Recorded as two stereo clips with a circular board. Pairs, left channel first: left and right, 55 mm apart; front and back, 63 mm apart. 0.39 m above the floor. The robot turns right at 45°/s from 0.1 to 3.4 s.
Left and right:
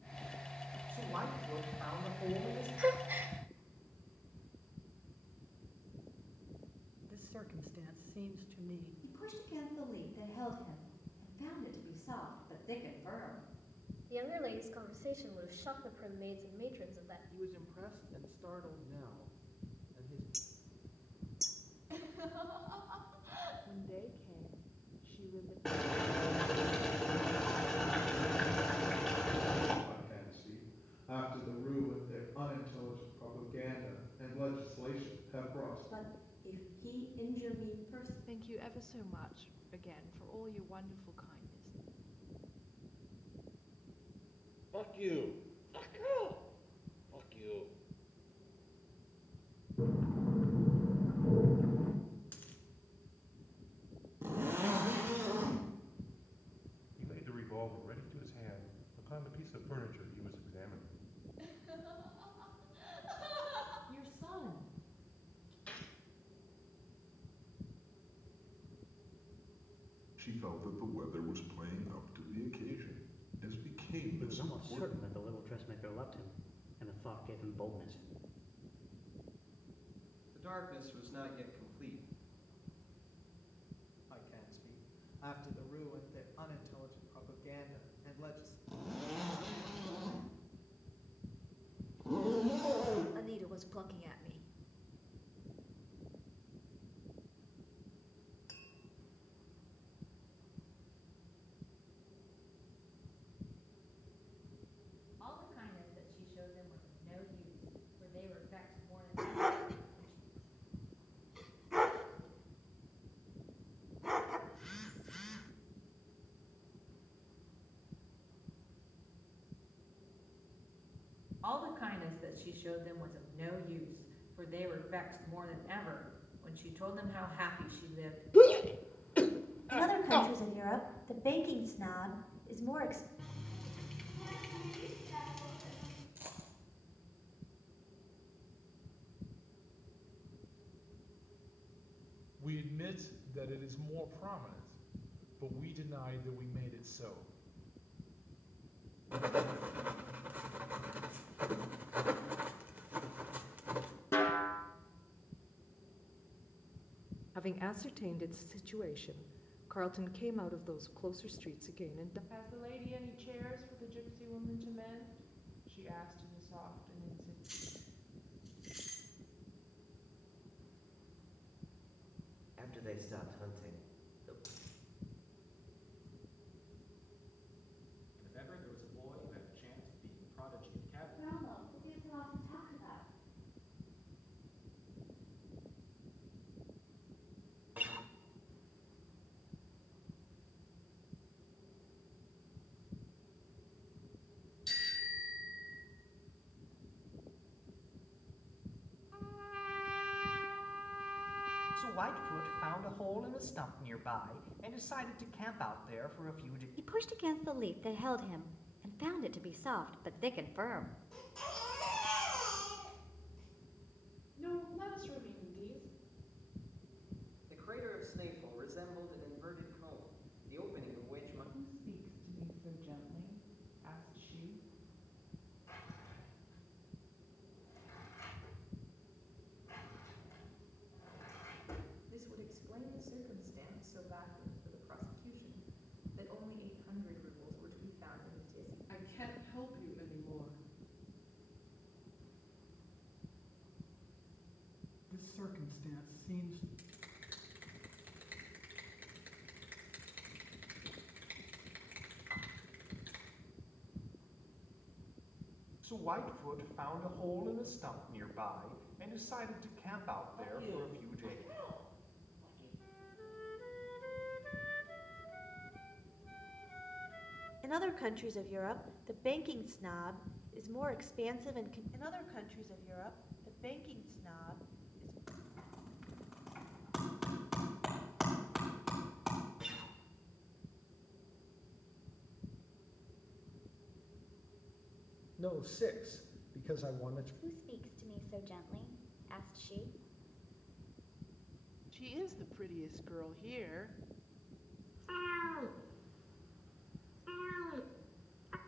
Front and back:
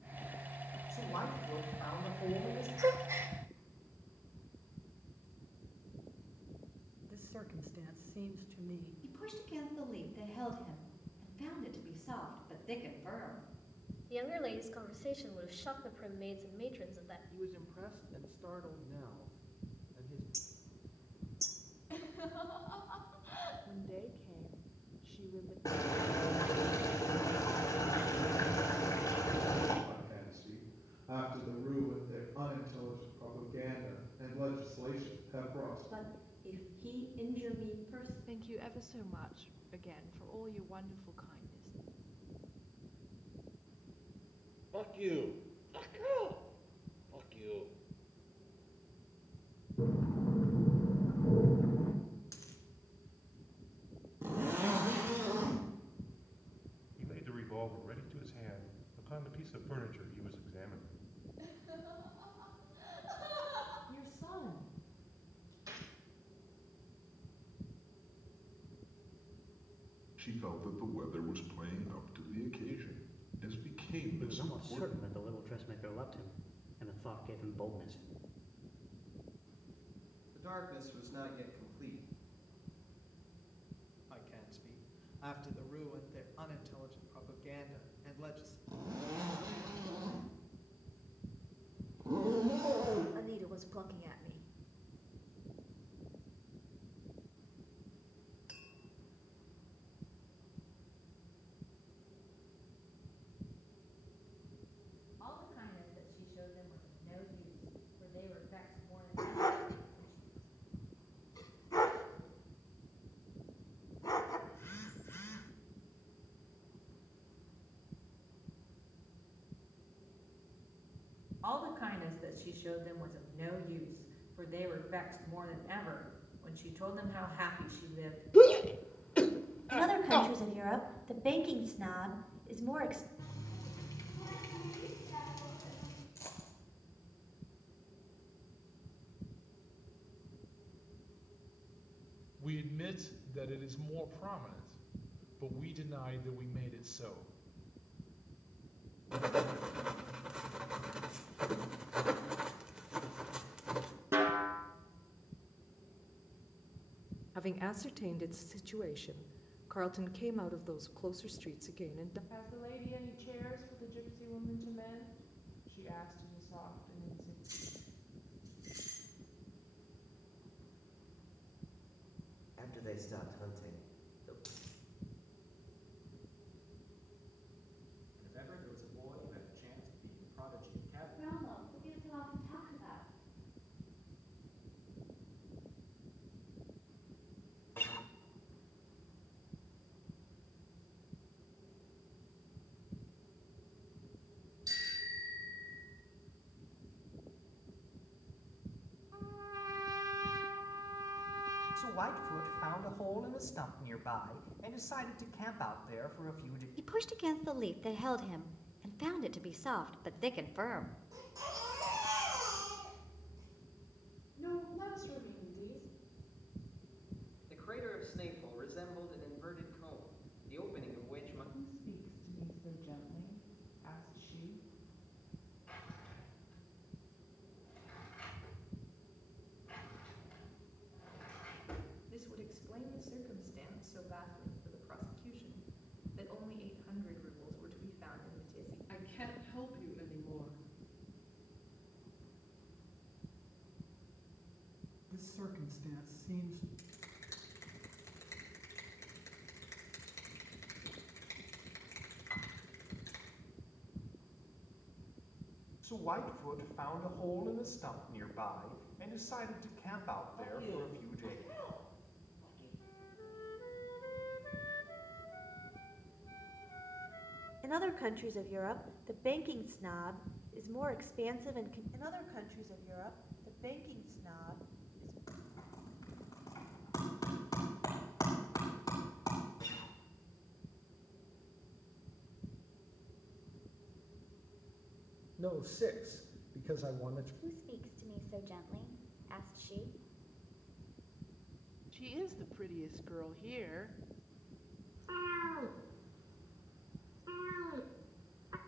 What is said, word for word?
So why work found a home in this This circumstance seems to me. He pushed against the leaf that held him and found it to be soft but thick and firm. The younger lady's conversation would have shocked the prim maids and matrons of that. He was impressed and startled now, and his... When day came, she relieved... fantasy, after the ruin their unintelligent propaganda and legislation have brought. But if he injure me first... Thank you ever so much, again, for all your wonderful kindness. Fuck you! Fuck you! Fuck you! He laid the revolver ready to his hand upon the piece of furniture he was examining. Your son! She felt that the weather was playing up to the occasion, as became He was almost certain that the little dressmaker loved him, and the thought gave him boldness. The darkness was not yet complete. I can't speak. After the ruin, their unintelligent propaganda and legislation. Anita was plucking at me. All the kindness that she showed them was of no use, for they were vexed more than ever. All the kindness that she showed them was of no use, for they were vexed more than ever when she told them how happy she lived. In other countries of Europe, the baking snob is more ex- We admit that it is more prominent, but we deny that we made it so. Having ascertained its situation, Carlton came out of those closer streets again and... Has the lady any chairs for the gypsy woman to mend? She asked in a soft and insinuating... After they stopped hunting, the... And if ever there was a boy who had a chance of being the prodigy of cat... Grandma, what do you so often talk about? So Whitefoot found a hole in the stump nearby and decided to camp out there for a few days. He pushed against the leaf that held him and found it to be soft but thick and firm. No, let us remain, please. The crater of Snæfell resembled an inverted cone, the opening of which might... Who speaks to me so gently? Asked she. This would explain the circumstance so baffling for the prosecution, that only eight hundred rubles were to be found in the tizzy. I can't help you anymore. This circumstance seems... So Whitefoot found a hole in the stump nearby and decided to camp out there for a few days. In other countries of Europe, the banking snob is more expansive and... Con- in other countries of Europe, the banking snob is... No, six, because I wanted to... Who speaks to me so gently? Asked she. She is the prettiest girl here.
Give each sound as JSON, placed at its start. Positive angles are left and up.
{"t": 0.9, "sound": "a man speaking", "azimuth_deg": -35, "distance_m": 6.0}
{"t": 2.8, "sound": "a gasp", "azimuth_deg": -155, "distance_m": 1.1}
{"t": 7.1, "sound": "a man speaking", "azimuth_deg": -140, "distance_m": 1.3}
{"t": 9.0, "sound": "a woman speaking", "azimuth_deg": 80, "distance_m": 7.0}
{"t": 14.1, "sound": "a woman speaking", "azimuth_deg": -90, "distance_m": 1.6}
{"t": 17.3, "sound": "a man speaking", "azimuth_deg": -130, "distance_m": 1.2}
{"t": 20.3, "sound": "hammering", "azimuth_deg": -175, "distance_m": 1.6}
{"t": 21.9, "sound": "laughter", "azimuth_deg": -55, "distance_m": 3.0}
{"t": 23.7, "sound": "a woman speaking", "azimuth_deg": 85, "distance_m": 1.0}
{"t": 25.6, "sound": "boiling", "azimuth_deg": 10, "distance_m": 9.0}
{"t": 29.9, "sound": "a woman speaking", "azimuth_deg": 155, "distance_m": 7.0}
{"t": 35.9, "sound": "a woman speaking", "azimuth_deg": 120, "distance_m": 7.5}
{"t": 38.3, "sound": "a woman speaking", "azimuth_deg": 135, "distance_m": 0.8}
{"t": 44.7, "sound": "a man speaking", "azimuth_deg": 130, "distance_m": 1.2}
{"t": 49.8, "sound": "breathing", "azimuth_deg": 30, "distance_m": 3.0}
{"t": 52.3, "sound": "a dropped coin", "azimuth_deg": 35, "distance_m": 2.5}
{"t": 54.2, "sound": "a zipper", "azimuth_deg": -135, "distance_m": 5.5}
{"t": 57.0, "sound": "a man speaking", "azimuth_deg": 75, "distance_m": 2.0}
{"t": 61.4, "sound": "laughter", "azimuth_deg": -160, "distance_m": 7.0}
{"t": 63.9, "sound": "a woman speaking", "azimuth_deg": -10, "distance_m": 4.0}
{"t": 65.7, "sound": "a gunshot", "azimuth_deg": 155, "distance_m": 5.5}
{"t": 70.2, "sound": "a man speaking", "azimuth_deg": -115, "distance_m": 3.0}
{"t": 74.2, "sound": "a man speaking", "azimuth_deg": 70, "distance_m": 1.6}
{"t": 80.3, "sound": "a man speaking", "azimuth_deg": -150, "distance_m": 4.0}
{"t": 84.1, "sound": "a woman speaking", "azimuth_deg": 90, "distance_m": 3.5}
{"t": 88.7, "sound": "a zipper", "azimuth_deg": 180, "distance_m": 3.5}
{"t": 93.2, "sound": "a woman speaking", "azimuth_deg": -175, "distance_m": 1.3}
{"t": 98.5, "sound": "tapping", "azimuth_deg": 115, "distance_m": 2.5}
{"t": 105.2, "sound": "a woman speaking", "azimuth_deg": 25, "distance_m": 3.0}
{"t": 109.2, "sound": "a dog barking", "azimuth_deg": -5, "distance_m": 1.6}
{"t": 114.5, "sound": "a phone buzzing", "azimuth_deg": 15, "distance_m": 1.0}
{"t": 121.4, "sound": "a woman speaking", "azimuth_deg": -140, "distance_m": 3.5}
{"t": 128.3, "sound": "a shout", "azimuth_deg": 55, "distance_m": 1.1}
{"t": 129.7, "sound": "a woman speaking", "azimuth_deg": 105, "distance_m": 3.0}
{"t": 133.2, "sound": "a running tap", "azimuth_deg": 10, "distance_m": 2.5}
{"t": 136.2, "sound": "a dropped coin", "azimuth_deg": -40, "distance_m": 3.0}
{"t": 142.4, "sound": "a man speaking", "azimuth_deg": -110, "distance_m": 1.6}
{"t": 149.1, "sound": "writing", "azimuth_deg": -115, "distance_m": 1.4}
{"t": 154.1, "sound": "a snare drum", "azimuth_deg": 135, "distance_m": 2.5}
{"t": 157.3, "sound": "a woman speaking", "azimuth_deg": 90, "distance_m": 0.9}
{"t": 162.3, "sound": "a woman speaking", "azimuth_deg": -20, "distance_m": 2.5}
{"t": 167.4, "sound": "keys jangling", "azimuth_deg": -175, "distance_m": 4.0}
{"t": 172.6, "sound": "a man speaking", "azimuth_deg": -25, "distance_m": 6.5}
{"t": 174.4, "sound": "a dropped coin", "azimuth_deg": 75, "distance_m": 5.0}
{"t": 178.2, "sound": "a man speaking", "azimuth_deg": 150, "distance_m": 5.5}
{"t": 181.2, "sound": "a woman speaking", "azimuth_deg": 85, "distance_m": 7.5}
{"t": 187.8, "sound": "a guitar", "azimuth_deg": -40, "distance_m": 1.1}
{"t": 194.7, "sound": "a bicycle bell", "azimuth_deg": 175, "distance_m": 8.5}
{"t": 199.1, "sound": "a trumpet", "azimuth_deg": -165, "distance_m": 1.5}
{"t": 201.8, "sound": "a man speaking", "azimuth_deg": 25, "distance_m": 2.0}
{"t": 206.8, "sound": "a woman speaking", "azimuth_deg": -110, "distance_m": 0.9}
{"t": 211.1, "sound": "a baby crying", "azimuth_deg": 170, "distance_m": 9.0}
{"t": 214.4, "sound": "a woman speaking", "azimuth_deg": 30, "distance_m": 8.5}
{"t": 217.5, "sound": "a man speaking", "azimuth_deg": -65, "distance_m": 5.0}
{"t": 221.5, "sound": "a woman speaking", "azimuth_deg": -40, "distance_m": 3.5}
{"t": 225.7, "sound": "a drawer", "azimuth_deg": 70, "distance_m": 7.0}
{"t": 232.1, "sound": "a woman speaking", "azimuth_deg": -100, "distance_m": 5.0}
{"t": 238.9, "sound": "a woman speaking", "azimuth_deg": 65, "distance_m": 6.5}
{"t": 245.1, "sound": "a man speaking", "azimuth_deg": 145, "distance_m": 3.5}
{"t": 246.8, "sound": "a finger snap", "azimuth_deg": -35, "distance_m": 4.5}
{"t": 252.3, "sound": "a piano", "azimuth_deg": -50, "distance_m": 1.8}
{"t": 255.8, "sound": "a man speaking", "azimuth_deg": -40, "distance_m": 3.0}
{"t": 260.4, "sound": "a man speaking", "azimuth_deg": -50, "distance_m": 4.0}
{"t": 262.8, "sound": "a flute", "azimuth_deg": 10, "distance_m": 1.1}
{"t": 267.6, "sound": "a woman speaking", "azimuth_deg": -155, "distance_m": 1.0}
{"t": 271.9, "sound": "a woman speaking", "azimuth_deg": 160, "distance_m": 1.8}
{"t": 275.3, "sound": "typing on a keyboard", "azimuth_deg": 0, "distance_m": 7.5}
{"t": 279.6, "sound": "a guitar", "azimuth_deg": -10, "distance_m": 3.0}
{"t": 285.4, "sound": "a man speaking", "azimuth_deg": 145, "distance_m": 1.2}
{"t": 287.4, "sound": "a woman speaking", "azimuth_deg": 145, "distance_m": 1.6}
{"t": 291.9, "sound": "a woman speaking", "azimuth_deg": -155, "distance_m": 0.7}
{"t": 294.9, "sound": "a cat meowing", "azimuth_deg": -170, "distance_m": 1.9}